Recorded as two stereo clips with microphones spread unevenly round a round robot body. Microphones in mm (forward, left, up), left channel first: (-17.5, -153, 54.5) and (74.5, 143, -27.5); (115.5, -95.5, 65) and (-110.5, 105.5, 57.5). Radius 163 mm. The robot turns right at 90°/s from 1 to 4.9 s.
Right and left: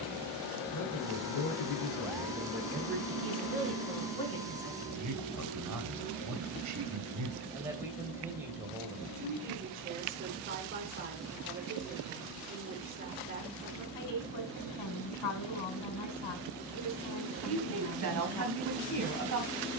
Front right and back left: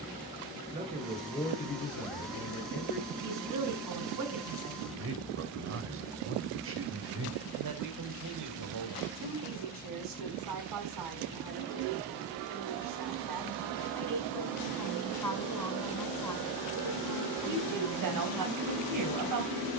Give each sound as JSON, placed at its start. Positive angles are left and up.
{"t": 0.7, "sound": "a man speaking", "azimuth_deg": -155, "distance_m": 1.9}
{"t": 3.2, "sound": "a woman speaking", "azimuth_deg": 80, "distance_m": 5.0}
{"t": 4.8, "sound": "a man speaking", "azimuth_deg": 90, "distance_m": 3.0}
{"t": 7.5, "sound": "a man speaking", "azimuth_deg": 150, "distance_m": 2.5}
{"t": 9.2, "sound": "a woman speaking", "azimuth_deg": 130, "distance_m": 6.0}
{"t": 13.9, "sound": "a woman speaking", "azimuth_deg": -125, "distance_m": 6.0}
{"t": 17.5, "sound": "a woman speaking", "azimuth_deg": 115, "distance_m": 3.0}